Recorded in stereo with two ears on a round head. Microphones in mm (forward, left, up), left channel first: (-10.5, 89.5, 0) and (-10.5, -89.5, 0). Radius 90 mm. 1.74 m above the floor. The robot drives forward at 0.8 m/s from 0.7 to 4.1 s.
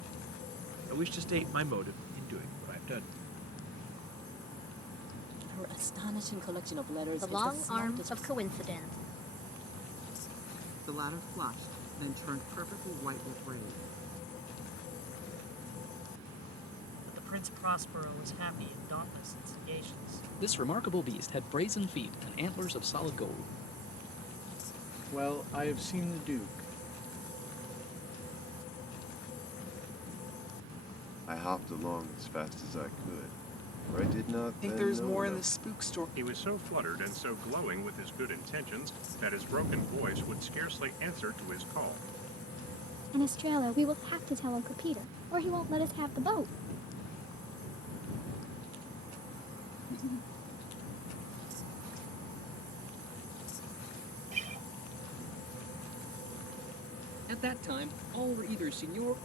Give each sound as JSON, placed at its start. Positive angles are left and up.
{"t": 0.9, "sound": "a man speaking", "side_deg": -75}
{"t": 5.4, "sound": "a woman speaking", "side_deg": -25}
{"t": 7.2, "sound": "a woman speaking", "side_deg": 5}
{"t": 10.9, "sound": "a woman speaking", "side_deg": -20}
{"t": 17.1, "sound": "a man speaking", "side_deg": -75}
{"t": 20.4, "sound": "a man speaking", "side_deg": 30}
{"t": 25.1, "sound": "a man speaking", "side_deg": 0}
{"t": 31.3, "sound": "a man speaking", "side_deg": 5}
{"t": 34.6, "sound": "a woman speaking", "side_deg": 5}
{"t": 36.2, "sound": "a man speaking", "side_deg": -75}
{"t": 43.1, "sound": "a woman speaking", "side_deg": -20}
{"t": 49.8, "sound": "a giggle", "side_deg": 50}
{"t": 54.3, "sound": "a guitar", "side_deg": -40}
{"t": 57.3, "sound": "a man speaking", "side_deg": -45}